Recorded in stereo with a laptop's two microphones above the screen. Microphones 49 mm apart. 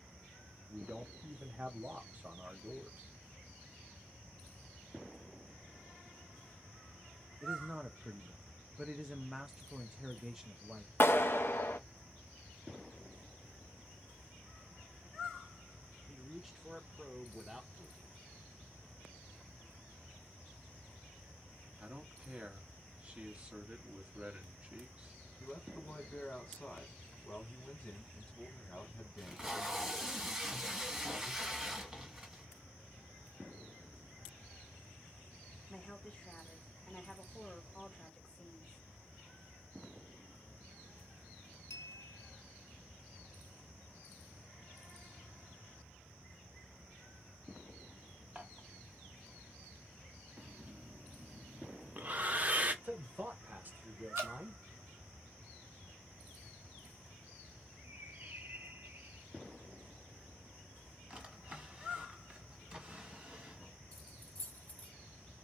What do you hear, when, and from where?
0.7 s a man speaking: 30° right (ahead or behind), 0.7 m
7.4 s a man speaking: 10° right (ahead or behind), 0.5 m
11.0 s a clap: 55° left (ahead or behind), 0.6 m
16.1 s a man speaking: centre (ahead or behind), 0.5 m
21.8 s a man speaking: 25° right (ahead or behind), 1.6 m
25.4 s a man speaking: 35° left (ahead or behind), 1.2 m
29.2 s tape being pulled: 10° right (ahead or behind), 2.0 m
35.7 s a woman speaking: 20° left (ahead or behind), 1.3 m
41.7 s a clink: 75° left (ahead or behind), 0.6 m
48.4 s dishes clattering: 25° right (ahead or behind), 1.5 m
50.4 s breathing: 35° right (ahead or behind), 0.8 m
52.8 s a man speaking: 40° right (ahead or behind), 0.9 m
54.2 s dripping: 60° right (ahead or behind), 0.7 m
57.8 s a bird: 45° right (ahead or behind), 0.8 m
61.1 s a drawer: 25° right (ahead or behind), 1.4 m
63.9 s keys jangling: 35° left (ahead or behind), 0.8 m